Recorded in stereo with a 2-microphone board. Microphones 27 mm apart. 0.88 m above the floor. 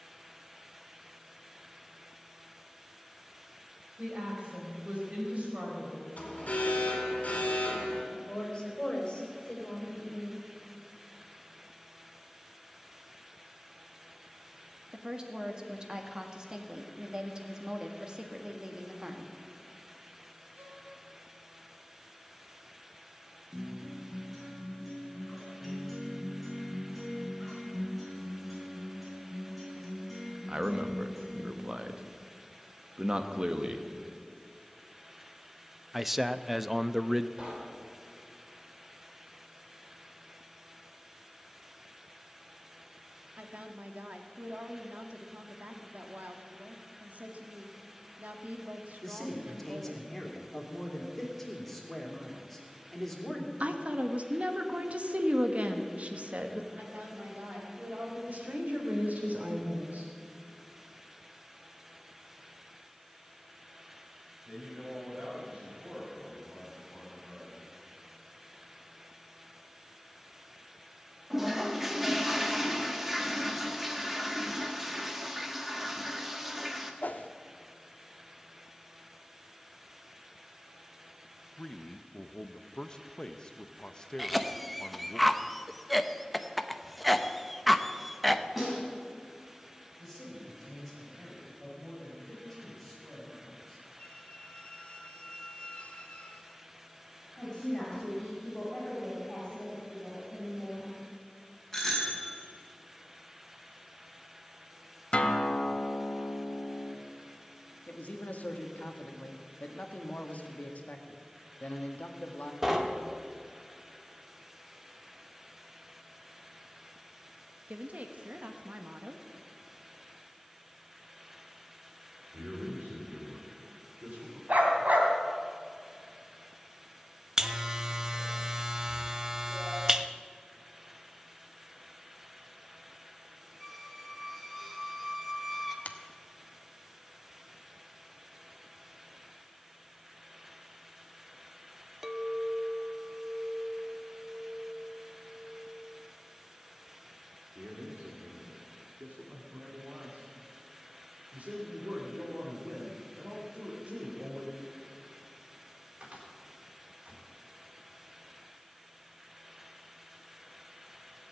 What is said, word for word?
The accent was indescribable. Forest, forest, belong to me. The first words which I caught distinctly related to his motive for secretly leaving the firm. I remember, he replied, but not clearly. I sat as on the rid... I found my guide, who had already mounted upon the back of that wild eagle, and said to me, now be both strong. The city contains an area of more than fifteen square miles, and is one... I thought I was never going to see you again, she said. I found my guide, who had already... The stranger raised his eyebrows. Maybe you know all about it since before when we watched the farm ride. Freely will hold the first place with posterity on the wolf. The city contains an area of more than fifteen square miles. I do not believe you will ever get past Littlefield anymore. It was even asserted confidently that nothing more was to be expected than an inductive logic. Give and take, sure, that's my motto. Your ring is a good one. Just for... Your ring is a good one. Just what my friend wants. He said if you were to go on a whim, then I'll do it too, only...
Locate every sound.
4.0 s a woman speaking: 50° right (ahead or behind), 5 m
6.2 s an alarm: 55° left (ahead or behind), 3 m
8.1 s a woman speaking: 35° left (ahead or behind), 4 m
14.9 s a woman speaking: 25° right (ahead or behind), 1.7 m
20.6 s a violin: 70° right (ahead or behind), 4 m
23.5 s a guitar: 5° right (ahead or behind), 5.5 m
30.5 s a man speaking: 30° right (ahead or behind), 1.2 m
35.9 s a man speaking: 10° right (ahead or behind), 0.5 m
37.4 s knocking: 30° right (ahead or behind), 3 m
43.4 s a woman speaking: 60° right (ahead or behind), 1.4 m
49.0 s a man speaking: 10° left (ahead or behind), 3 m
53.6 s a woman speaking: 50° right (ahead or behind), 1.2 m
56.8 s a woman speaking: 85° right, 5 m
58.3 s a woman speaking: 75° right (ahead or behind), 3.5 m
64.5 s a man speaking: 40° right (ahead or behind), 5.5 m
71.3 s a toilet flushing: 10° right (ahead or behind), 1.4 m
77.0 s a whoosh: 70° left (ahead or behind), 0.8 m
81.6 s a man speaking: 25° left (ahead or behind), 0.8 m
84.2 s a cough: centre (ahead or behind), 0.8 m
88.6 s a snare drum: 5° right (ahead or behind), 5 m
90.0 s a man speaking: centre (ahead or behind), 5.5 m
94.0 s a squeak: 45° left (ahead or behind), 1.2 m
97.3 s a woman speaking: 30° left (ahead or behind), 5 m
101.7 s a bicycle bell: 10° left (ahead or behind), 6 m
105.1 s a guitar: 35° left (ahead or behind), 1.2 m
107.9 s a man speaking: 65° left (ahead or behind), 1.6 m
112.6 s knocking: 10° right (ahead or behind), 1.4 m
117.7 s a woman speaking: 60° right (ahead or behind), 0.9 m
122.3 s a man speaking: 65° right (ahead or behind), 3.5 m
124.5 s a dog barking: 55° right (ahead or behind), 2.5 m
127.4 s a buzzer: 20° right (ahead or behind), 0.7 m
133.6 s a squeak: centre (ahead or behind), 1.5 m
135.8 s a finger snap: 60° left (ahead or behind), 1.0 m
142.0 s a clink: 10° right (ahead or behind), 0.8 m
147.6 s a man speaking: 70° right (ahead or behind), 2 m
151.3 s a man speaking: 60° right (ahead or behind), 3 m
156.0 s a cupboard door: 50° right (ahead or behind), 4 m